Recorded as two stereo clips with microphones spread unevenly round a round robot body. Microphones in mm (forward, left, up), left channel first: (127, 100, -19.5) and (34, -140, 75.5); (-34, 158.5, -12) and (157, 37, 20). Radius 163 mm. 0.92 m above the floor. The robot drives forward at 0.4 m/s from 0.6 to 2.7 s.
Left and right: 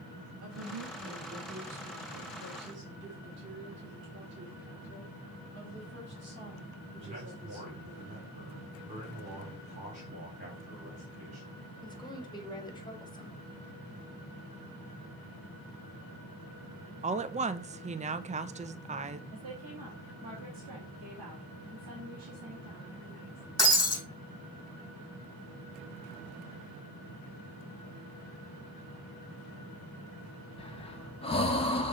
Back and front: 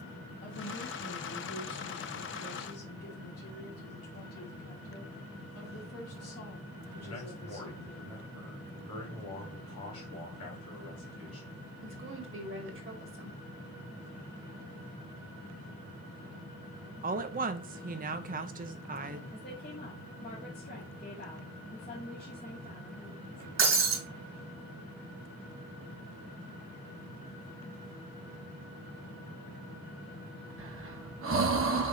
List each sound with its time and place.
0.4 s a woman speaking: 165° right, 1.2 m; by 8.0 s 170° right, 2 m
7.0 s a man speaking: 175° left, 3 m
11.8 s a woman speaking: straight ahead, 2 m
17.0 s a woman speaking: 30° right, 0.5 m
19.3 s a woman speaking: 150° right, 1.7 m
23.6 s breaking glass: 10° right, 3.5 m
30.6 s breathing: straight ahead, 1.1 m